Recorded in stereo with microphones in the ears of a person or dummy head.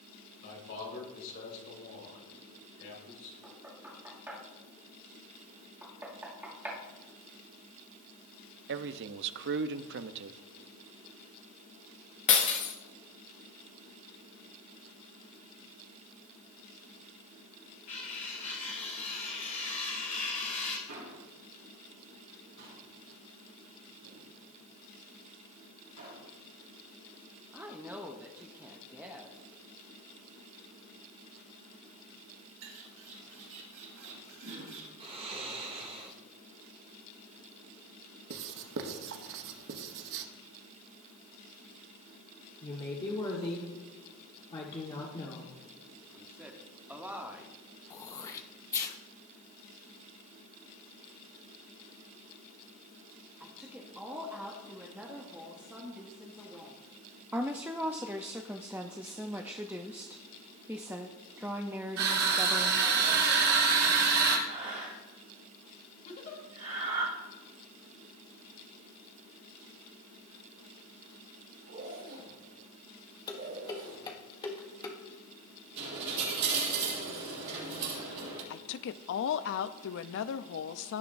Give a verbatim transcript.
My father possessed a lawn, campus. Everything was crude and primitive. I know that you can't guess. You may be worthy. I do not know. He said, alive. I took it all out through another hole some distance away. Are Mister Rossiter's circumstances so much reduced? He said, drawing nearer to Missus Evelyn. I took it all out through another hole some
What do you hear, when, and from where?
0.4 s a man speaking: 65° left (ahead or behind), 4 m
3.4 s knocking: 5° right (ahead or behind), 2 m
8.7 s a man speaking: 65° right (ahead or behind), 0.6 m
12.3 s breaking glass: 35° left (ahead or behind), 1.5 m
17.9 s cutlery clinking: 35° left (ahead or behind), 1.3 m
20.9 s a man speaking: 90° right, 4.5 m
27.5 s a woman speaking: 10° right (ahead or behind), 0.6 m
32.6 s a bird: 60° right (ahead or behind), 1.5 m
35.0 s snoring: 30° right (ahead or behind), 1.2 m
38.3 s writing: 60° right (ahead or behind), 0.8 m
42.6 s a woman speaking: 20° left (ahead or behind), 1.2 m
46.1 s a man speaking: 5° right (ahead or behind), 0.9 m
47.9 s throat clearing: 10° left (ahead or behind), 0.7 m
53.4 s a woman speaking: 5° right (ahead or behind), 1.1 m
57.3 s a woman speaking: 15° right (ahead or behind), 0.5 m
62.0 s crushing: 65° right (ahead or behind), 2.5 m
64.5 s breathing: 30° right (ahead or behind), 1.7 m
66.0 s a giggle: 30° left (ahead or behind), 1.5 m
71.7 s a zipper: 70° right (ahead or behind), 5 m
73.3 s dishes clattering: 15° left (ahead or behind), 1.5 m
75.8 s a dropped coin: 60° right (ahead or behind), 5 m
78.5 s a woman speaking: 55° left (ahead or behind), 0.6 m